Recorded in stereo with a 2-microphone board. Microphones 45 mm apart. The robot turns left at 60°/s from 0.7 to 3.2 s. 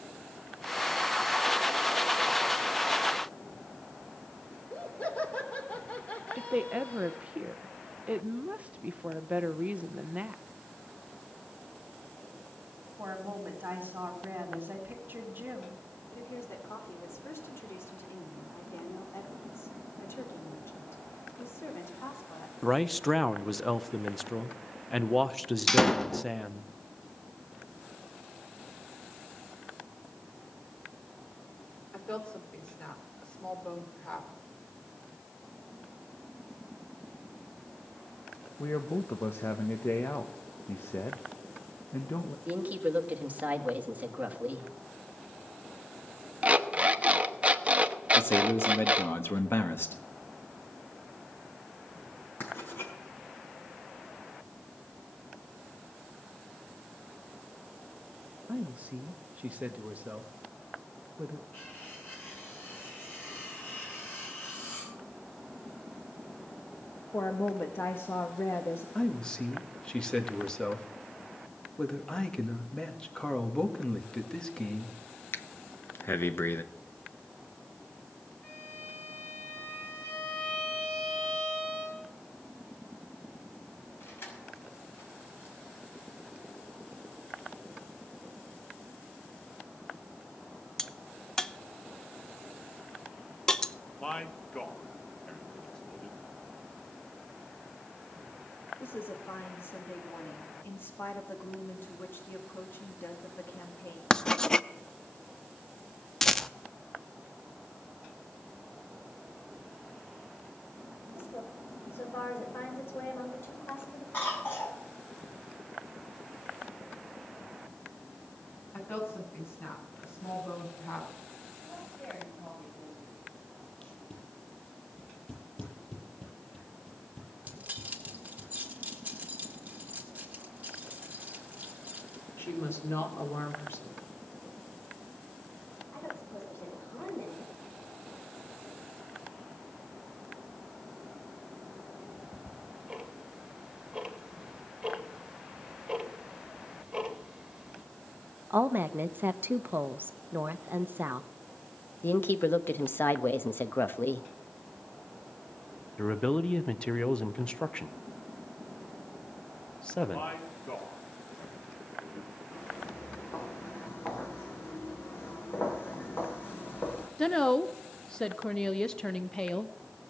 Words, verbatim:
If they ever appear, it must be for a better reason than that. For a moment I saw red as I pictured Jim. It appears that coffee was first introduced into England by Daniel Edwards, a Turkey merchant, whose servant Pasqua... Thrice drowned was Elf the minstrel, and washed as dead in sand. I felt something snap, a small bone perhaps. We are both of us having a day out, he said. And don't let... The innkeeper looked at him sideways and said gruffly, The sailors and red guards were embarrassed. I will see, she said to herself, whether... For a moment I saw red as... I will see, she said to herself, whether I cannot match Carl Wokenlicht at this game. Heavy breathing. My God, everything exploded. This is a fine Sunday morning, in spite of the gloom into which the approaching death of the campaign. This book, so far as it finds its way among the two classes of the I felt something snap, a small bone perhaps. What dare you call me old? She must not alarm herself. I don't suppose there's any harm in it. All magnets have two poles, north and south. The innkeeper looked at him sideways and said gruffly, Durability of materials and construction. Seven. My God. Dunno, said Cornelius, turning pale.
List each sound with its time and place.
4.5 s laughter: 30° left (ahead or behind), 3.5 m
6.3 s a woman speaking: 35° right (ahead or behind), 0.6 m
13.0 s a woman speaking: 60° right (ahead or behind), 2.5 m
16.1 s a woman speaking: 85° left, 2.5 m
22.6 s a man speaking: centre (ahead or behind), 0.7 m
25.7 s a door slam: 5° left (ahead or behind), 0.6 m
31.9 s a woman speaking: 25° left (ahead or behind), 4 m
38.6 s a man speaking: 65° left (ahead or behind), 1.0 m
42.5 s a woman speaking: 40° right (ahead or behind), 1.9 m
46.4 s an alarm clock: 30° right (ahead or behind), 0.8 m
48.1 s a man speaking: 65° left (ahead or behind), 1.5 m
52.4 s writing: 60° left (ahead or behind), 4.5 m
58.5 s a man speaking: 30° right (ahead or behind), 0.9 m
61.5 s cutlery clinking: 45° left (ahead or behind), 7.5 m
67.1 s a woman speaking: 70° left (ahead or behind), 1.2 m
69.0 s a man speaking: 15° left (ahead or behind), 1.9 m
75.3 s breathing: 60° left (ahead or behind), 0.8 m
78.4 s a violin: 50° left (ahead or behind), 6 m
84.0 s keys jangling: 70° left (ahead or behind), 5.5 m
90.8 s a crack: 10° left (ahead or behind), 0.7 m
94.0 s a man speaking: 20° left (ahead or behind), 1.5 m
98.8 s a woman speaking: 60° left (ahead or behind), 1.7 m
104.1 s writing: 20° left (ahead or behind), 0.6 m
106.2 s a rattle: 10° left (ahead or behind), 0.6 m
111.2 s a woman speaking: 65° left (ahead or behind), 5 m
114.1 s a cough: 55° left (ahead or behind), 8 m
118.7 s a woman speaking: 65° left (ahead or behind), 7.5 m
121.7 s a man speaking: 20° left (ahead or behind), 6.5 m
123.8 s tape being pulled: 20° left (ahead or behind), 8 m
127.5 s keys jangling: 40° right (ahead or behind), 2 m
132.4 s a woman speaking: 75° left (ahead or behind), 3 m
135.9 s a woman speaking: 80° left, 4.5 m
142.0 s ticking: 15° right (ahead or behind), 1.6 m
148.5 s a woman speaking: 55° right (ahead or behind), 0.8 m
152.0 s a woman speaking: 60° left (ahead or behind), 0.9 m
156.0 s a man speaking: 20° left (ahead or behind), 0.7 m
160.1 s a man speaking: 65° left (ahead or behind), 1.8 m
162.5 s footsteps: 65° left (ahead or behind), 5.5 m; by 167.1 s 55° left (ahead or behind), 3 m
167.2 s a woman speaking: 15° left (ahead or behind), 0.6 m